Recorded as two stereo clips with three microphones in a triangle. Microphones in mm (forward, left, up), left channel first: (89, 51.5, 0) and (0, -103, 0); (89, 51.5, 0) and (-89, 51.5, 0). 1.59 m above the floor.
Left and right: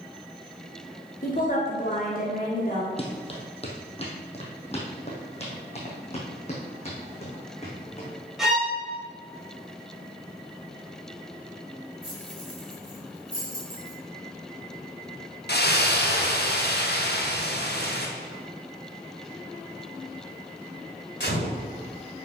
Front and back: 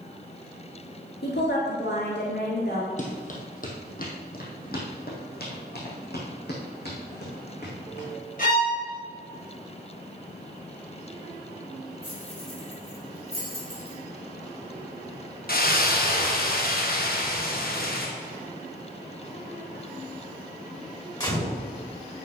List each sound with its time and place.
1.2 s a woman speaking: 20° left, 1.6 m
3.0 s running footsteps: 20° left, 2.5 m; by 8.2 s 10° left, 5 m
8.4 s a violin: 30° right, 3.5 m
12.0 s keys jangling: 25° left, 4 m
15.5 s a splash: 35° left, 1.5 m
21.2 s a gunshot: 70° left, 3.5 m